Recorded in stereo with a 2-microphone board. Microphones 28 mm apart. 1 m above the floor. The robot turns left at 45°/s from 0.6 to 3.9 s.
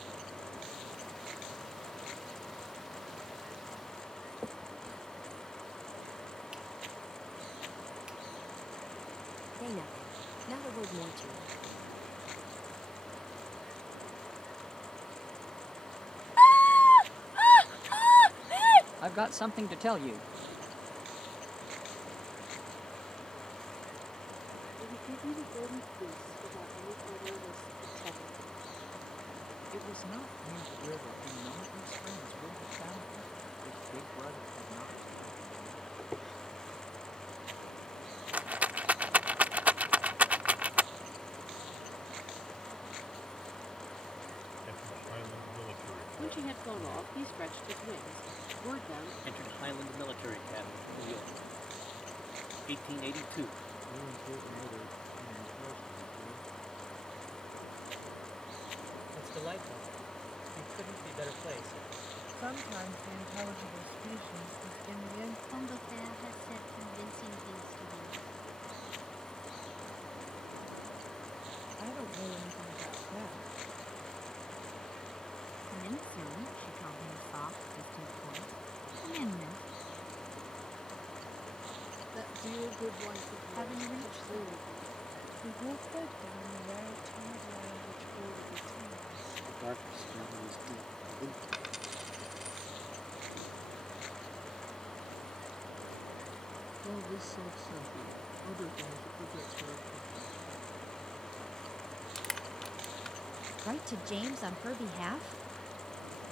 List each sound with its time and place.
4.4 s a finger snap: 20° right (ahead or behind)
9.6 s a woman speaking: 10° left (ahead or behind)
16.4 s a scream: 70° left (ahead or behind)
19.0 s a man speaking: 15° right (ahead or behind)
24.8 s a woman speaking: 40° left (ahead or behind)
29.7 s a woman speaking: 55° left (ahead or behind)
36.0 s a squeak: 15° left (ahead or behind)
38.3 s a rattle: 70° right (ahead or behind)
44.6 s a man speaking: 15° left (ahead or behind)
46.2 s a woman speaking: 65° left (ahead or behind)
49.2 s a man speaking: 70° left (ahead or behind)
53.9 s a man speaking: 60° left (ahead or behind)
59.1 s a man speaking: 15° right (ahead or behind)
62.4 s a woman speaking: 70° right (ahead or behind)
65.5 s a woman speaking: 40° left (ahead or behind)
71.8 s a woman speaking: 15° right (ahead or behind)
75.7 s a woman speaking: 65° left (ahead or behind)
82.1 s a woman speaking: 20° right (ahead or behind)
83.5 s a woman speaking: 10° right (ahead or behind)
89.5 s a man speaking: 40° right (ahead or behind)
91.5 s a dropped coin: 15° right (ahead or behind)
96.8 s a woman speaking: 5° left (ahead or behind)
102.2 s crushing: 10° left (ahead or behind)
103.7 s a woman speaking: 20° right (ahead or behind)